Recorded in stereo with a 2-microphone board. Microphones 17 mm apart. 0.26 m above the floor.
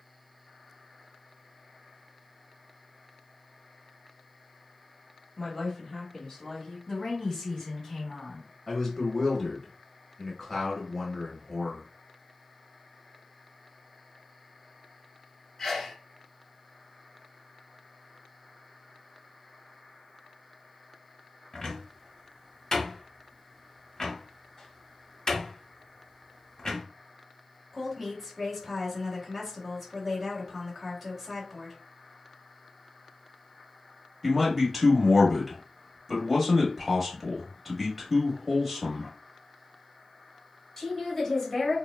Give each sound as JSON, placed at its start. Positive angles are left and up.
{"t": 5.4, "sound": "a woman speaking", "side_deg": 15, "distance_m": 1.0}
{"t": 6.9, "sound": "a woman speaking", "side_deg": 35, "distance_m": 1.7}
{"t": 8.7, "sound": "a man speaking", "side_deg": 15, "distance_m": 0.9}
{"t": 15.6, "sound": "a sneeze", "side_deg": 35, "distance_m": 1.8}
{"t": 21.5, "sound": "a cupboard door", "side_deg": 40, "distance_m": 0.9}
{"t": 27.7, "sound": "a woman speaking", "side_deg": -10, "distance_m": 1.2}
{"t": 34.2, "sound": "a man speaking", "side_deg": 0, "distance_m": 1.0}
{"t": 40.8, "sound": "a woman speaking", "side_deg": 30, "distance_m": 1.4}